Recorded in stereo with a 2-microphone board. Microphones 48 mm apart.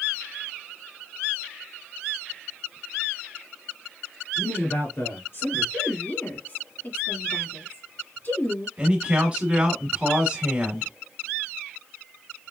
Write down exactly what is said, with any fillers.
You mean about the... Silver two years, explained Baggins. Do you... And he counts it out and paws hand.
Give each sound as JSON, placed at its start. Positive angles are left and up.
{"t": 4.4, "sound": "a man speaking", "side_deg": 45, "distance_m": 2.0}
{"t": 5.7, "sound": "a woman speaking", "side_deg": 40, "distance_m": 2.0}
{"t": 8.8, "sound": "a man speaking", "side_deg": -20, "distance_m": 1.7}